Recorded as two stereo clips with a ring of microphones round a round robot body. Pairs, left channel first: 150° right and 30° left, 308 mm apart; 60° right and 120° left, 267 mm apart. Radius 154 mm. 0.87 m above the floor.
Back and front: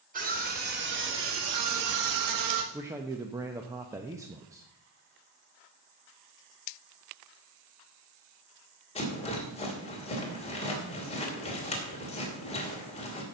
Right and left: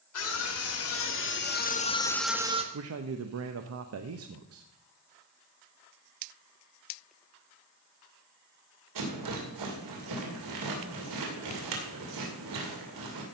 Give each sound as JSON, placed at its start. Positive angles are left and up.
{"t": 0.1, "sound": "a scream", "azimuth_deg": -35, "distance_m": 3.5}
{"t": 2.7, "sound": "a man speaking", "azimuth_deg": 110, "distance_m": 0.8}
{"t": 8.9, "sound": "a rattle", "azimuth_deg": 140, "distance_m": 2.5}